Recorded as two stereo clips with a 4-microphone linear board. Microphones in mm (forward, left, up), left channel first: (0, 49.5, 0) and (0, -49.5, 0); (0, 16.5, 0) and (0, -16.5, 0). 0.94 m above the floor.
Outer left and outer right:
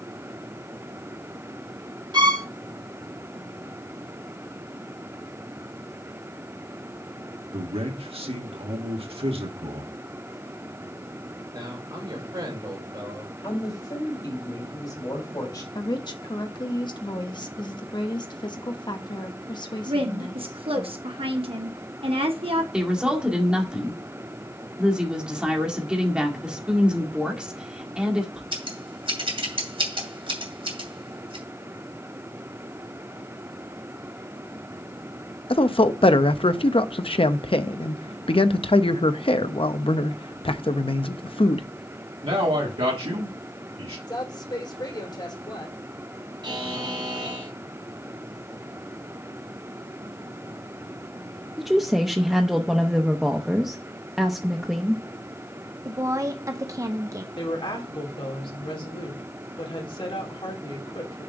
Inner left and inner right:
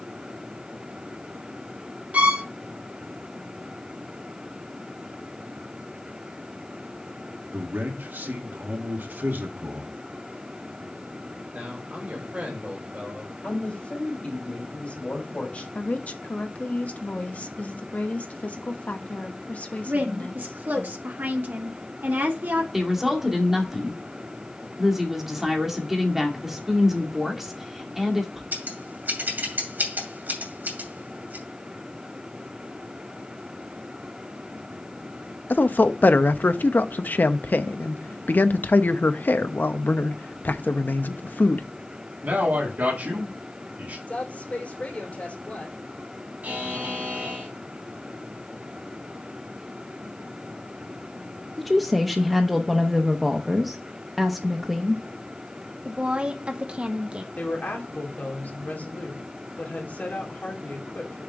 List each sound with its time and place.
2.1 s a violin: 50° right (ahead or behind), 1.1 m
7.5 s a man speaking: 75° right (ahead or behind), 1.5 m
11.5 s a man speaking: 45° right (ahead or behind), 4 m
13.4 s a woman speaking: 45° left (ahead or behind), 4 m
15.8 s a woman speaking: 50° left (ahead or behind), 1.2 m
19.9 s a woman speaking: 65° right (ahead or behind), 1.1 m
22.7 s a woman speaking: 10° right (ahead or behind), 1.9 m
28.5 s scissors: 65° right (ahead or behind), 2.5 m
35.5 s a man speaking: 65° left (ahead or behind), 0.6 m
42.2 s a man speaking: 75° right (ahead or behind), 2 m
44.1 s a woman speaking: 45° left (ahead or behind), 4 m
46.4 s a buzzer: 50° right (ahead or behind), 2.5 m
51.6 s a woman speaking: 5° right (ahead or behind), 0.8 m
55.9 s a woman speaking: 30° right (ahead or behind), 0.7 m
57.4 s a woman speaking: 60° left (ahead or behind), 3 m